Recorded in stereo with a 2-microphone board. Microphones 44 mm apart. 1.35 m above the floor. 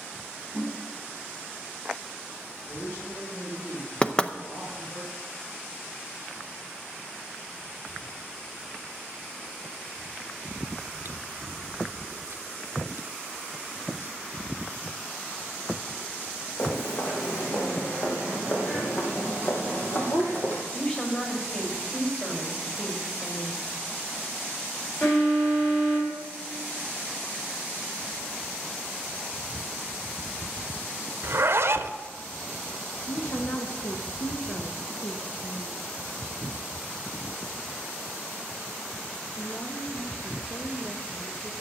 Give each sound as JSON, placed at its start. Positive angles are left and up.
{"t": 0.5, "sound": "a whoosh", "side_deg": 10, "distance_m": 1.6}
{"t": 2.7, "sound": "a man speaking", "side_deg": 80, "distance_m": 8.0}
{"t": 4.0, "sound": "knocking", "side_deg": 25, "distance_m": 0.6}
{"t": 10.8, "sound": "chewing", "side_deg": -50, "distance_m": 0.7}
{"t": 16.6, "sound": "footsteps", "side_deg": 70, "distance_m": 6.0}
{"t": 20.7, "sound": "a woman speaking", "side_deg": 35, "distance_m": 5.0}
{"t": 25.0, "sound": "an alarm", "side_deg": 60, "distance_m": 7.5}
{"t": 31.2, "sound": "a zipper", "side_deg": -65, "distance_m": 0.6}
{"t": 33.1, "sound": "a woman speaking", "side_deg": 75, "distance_m": 1.4}
{"t": 39.4, "sound": "a woman speaking", "side_deg": 65, "distance_m": 1.7}